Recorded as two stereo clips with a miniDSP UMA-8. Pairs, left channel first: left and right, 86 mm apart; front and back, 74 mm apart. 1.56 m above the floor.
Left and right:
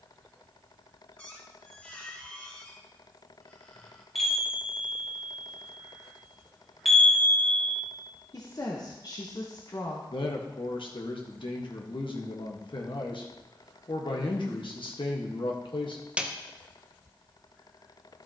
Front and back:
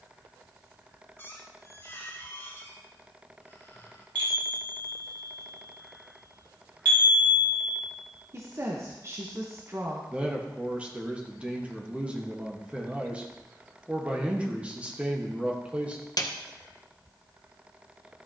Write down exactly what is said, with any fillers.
He says she's a straw. Then, of course, there is the danger of losing them on thin ice or by injuries sustained in rough places.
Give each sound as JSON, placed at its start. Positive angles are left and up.
{"t": 1.2, "sound": "a squeak", "azimuth_deg": 30, "distance_m": 1.7}
{"t": 4.2, "sound": "a chime", "azimuth_deg": 180, "distance_m": 1.9}
{"t": 8.3, "sound": "a woman speaking", "azimuth_deg": 130, "distance_m": 1.3}
{"t": 10.1, "sound": "a man speaking", "azimuth_deg": 110, "distance_m": 1.6}
{"t": 16.2, "sound": "a snare drum", "azimuth_deg": -15, "distance_m": 0.9}